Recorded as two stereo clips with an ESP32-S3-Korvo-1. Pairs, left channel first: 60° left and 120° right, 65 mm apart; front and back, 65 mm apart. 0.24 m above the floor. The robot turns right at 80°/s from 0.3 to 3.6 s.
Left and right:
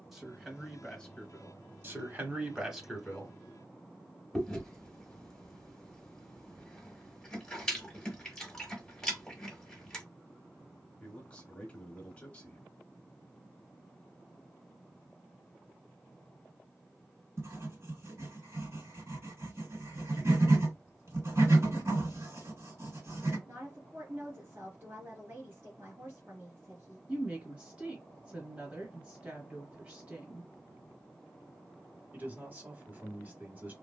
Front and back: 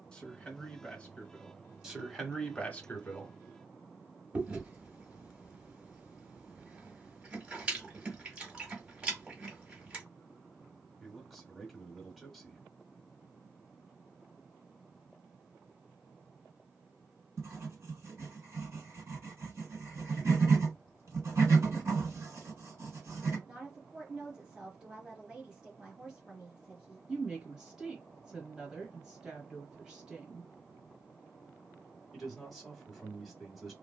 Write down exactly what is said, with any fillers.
Sir Henry Baskerville. Sir Henry Baskerville. He looks a regular little gypsy. Not if the court knows itself do I let a lady stake my horse for me, said he. You make a mistake, said another, and stabbed her with her sting. He does not suffer from these things as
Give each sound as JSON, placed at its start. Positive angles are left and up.
{"t": 0.1, "sound": "a man speaking", "azimuth_deg": -40, "distance_m": 1.0}
{"t": 1.8, "sound": "a man speaking", "azimuth_deg": -110, "distance_m": 1.1}
{"t": 4.3, "sound": "chewing", "azimuth_deg": 130, "distance_m": 1.5}
{"t": 11.0, "sound": "a man speaking", "azimuth_deg": 85, "distance_m": 1.3}
{"t": 17.4, "sound": "writing", "azimuth_deg": -155, "distance_m": 1.8}
{"t": 23.5, "sound": "a woman speaking", "azimuth_deg": -115, "distance_m": 1.2}
{"t": 27.1, "sound": "a woman speaking", "azimuth_deg": -125, "distance_m": 1.0}
{"t": 32.1, "sound": "a man speaking", "azimuth_deg": -90, "distance_m": 1.4}